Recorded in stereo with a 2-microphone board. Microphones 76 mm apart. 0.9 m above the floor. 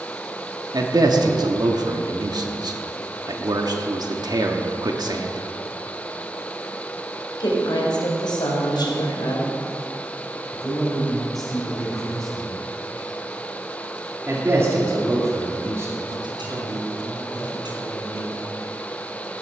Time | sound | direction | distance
0.7 | a man speaking | 65° right (ahead or behind) | 1.3 m
7.4 | a woman speaking | 75° left (ahead or behind) | 3.5 m
10.5 | a man speaking | 5° left (ahead or behind) | 5 m
14.3 | a man speaking | 35° right (ahead or behind) | 2.5 m
16.0 | a man speaking | 75° right (ahead or behind) | 5.5 m